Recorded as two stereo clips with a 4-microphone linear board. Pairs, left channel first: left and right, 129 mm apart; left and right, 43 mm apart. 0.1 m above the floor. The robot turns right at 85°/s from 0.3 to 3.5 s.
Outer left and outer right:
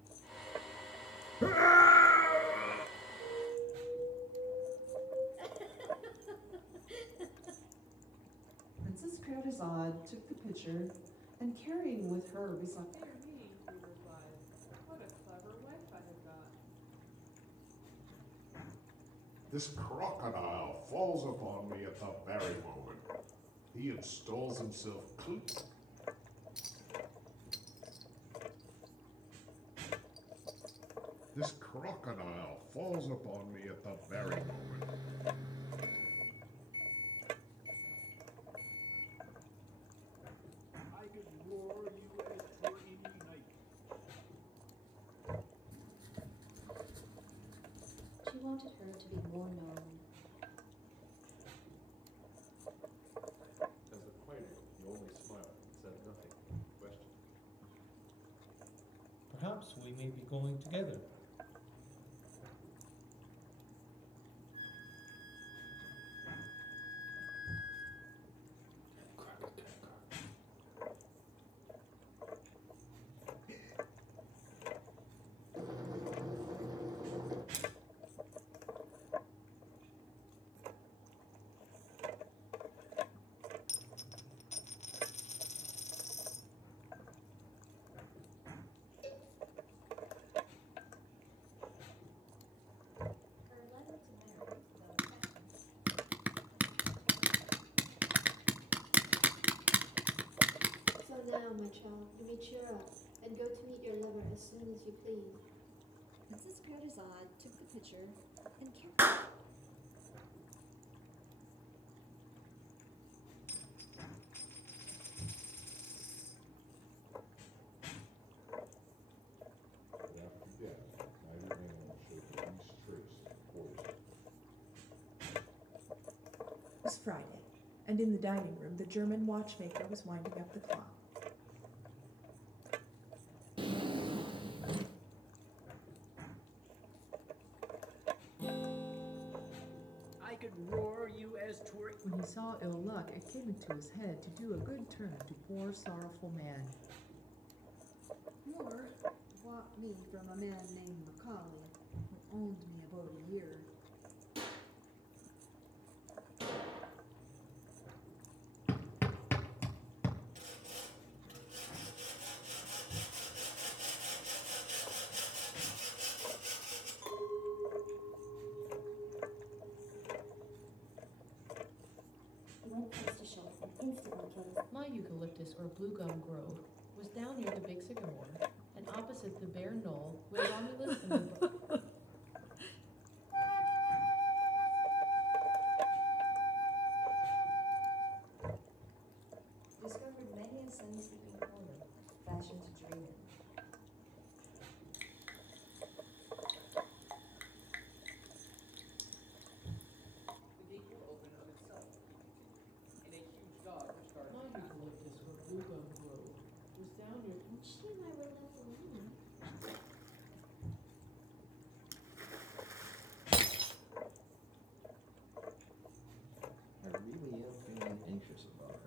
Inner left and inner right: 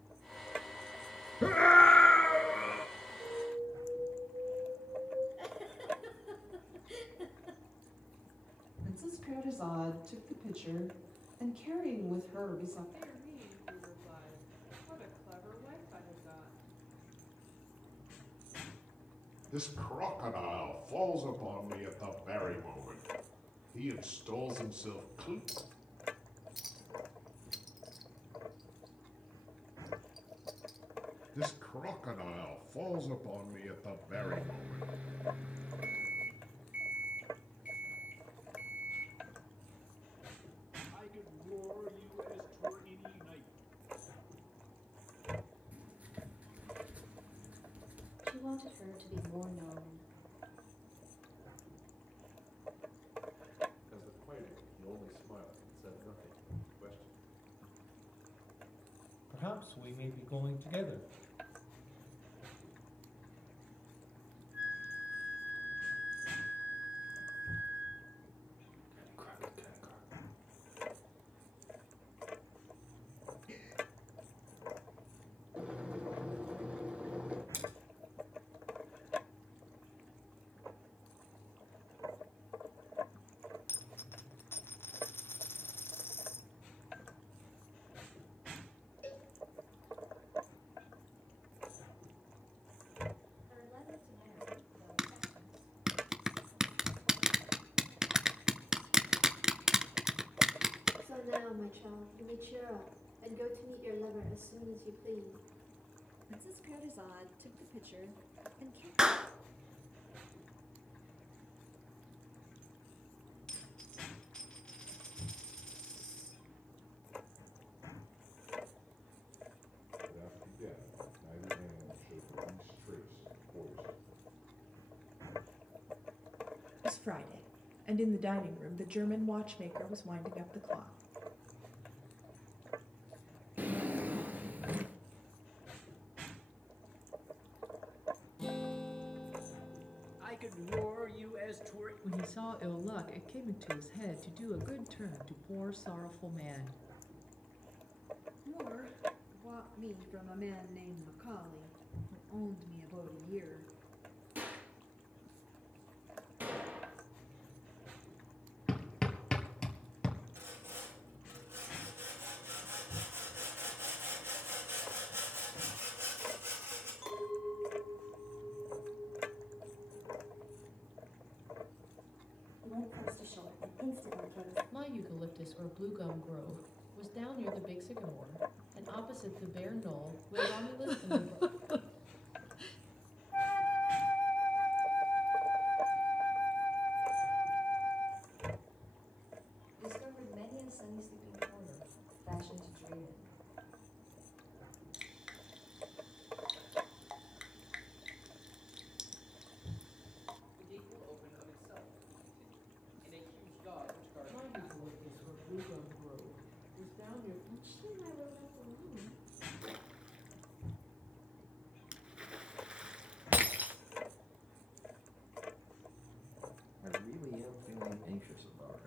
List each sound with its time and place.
1.4 s a scream: 20° left (ahead or behind), 1.1 m; by 2.9 s centre (ahead or behind), 1.1 m
3.2 s an alarm: 75° right (ahead or behind), 9.5 m; by 5.3 s 50° right (ahead or behind), 9.5 m
5.4 s a giggle: 10° right (ahead or behind), 2.5 m
8.8 s a woman speaking: 20° right (ahead or behind), 9.5 m
12.9 s a woman speaking: 25° right (ahead or behind), 7 m
19.5 s a man speaking: 25° right (ahead or behind), 5 m
25.5 s a clink: 5° right (ahead or behind), 1.3 m
31.4 s a man speaking: 10° left (ahead or behind), 1.2 m
34.1 s a microwave: 35° right (ahead or behind), 1.5 m
40.9 s a man speaking: 25° right (ahead or behind), 3.5 m
45.7 s writing: 35° right (ahead or behind), 2 m
48.2 s a woman speaking: 35° right (ahead or behind), 4 m
53.9 s a man speaking: centre (ahead or behind), 8 m
59.3 s a man speaking: 60° left (ahead or behind), 2.5 m
64.5 s a flute: 45° right (ahead or behind), 9 m
68.9 s whispering: 45° right (ahead or behind), 3.5 m
73.5 s a gasp: 25° left (ahead or behind), 4.5 m
75.6 s boiling: 30° right (ahead or behind), 1.9 m
77.5 s scissors: 70° right (ahead or behind), 3 m
83.7 s a dropped coin: 65° left (ahead or behind), 0.7 m
89.0 s a cowbell: 45° left (ahead or behind), 1.6 m
93.5 s a woman speaking: 35° right (ahead or behind), 9 m
95.0 s tapping: 10° right (ahead or behind), 0.7 m
101.0 s a woman speaking: 70° right (ahead or behind), 5 m
106.3 s a woman speaking: 50° right (ahead or behind), 1.6 m
109.0 s a clap: 15° right (ahead or behind), 0.9 m
113.5 s a dropped coin: 15° left (ahead or behind), 8 m
120.1 s a man speaking: 70° right (ahead or behind), 5 m
126.8 s a woman speaking: 25° right (ahead or behind), 2 m
133.6 s a drawer: 40° right (ahead or behind), 0.9 m
138.4 s a guitar: 15° left (ahead or behind), 0.9 m
140.2 s a man speaking: 5° right (ahead or behind), 1.6 m
142.0 s a woman speaking: 25° left (ahead or behind), 1.4 m
148.4 s a woman speaking: 30° right (ahead or behind), 2 m
154.3 s a gunshot: 45° right (ahead or behind), 3.5 m
158.7 s hammering: 20° left (ahead or behind), 1.8 m
160.3 s sawing: 85° right, 7 m
167.0 s a clink: 15° right (ahead or behind), 3.5 m
172.6 s a woman speaking: 75° right (ahead or behind), 8 m
174.7 s a woman speaking: 5° right (ahead or behind), 3.5 m
180.3 s a giggle: 15° left (ahead or behind), 1.1 m
183.3 s a flute: 35° left (ahead or behind), 1.0 m
189.8 s a woman speaking: 25° right (ahead or behind), 8 m
194.9 s dripping: 15° right (ahead or behind), 0.6 m
200.6 s a man speaking: 20° right (ahead or behind), 7.5 m
204.3 s a woman speaking: 80° right, 6.5 m
207.5 s a woman speaking: 45° right (ahead or behind), 3 m
209.6 s a splash: 20° right (ahead or behind), 0.9 m
213.3 s breaking glass: 45° right (ahead or behind), 1.3 m
216.8 s a man speaking: 55° right (ahead or behind), 3 m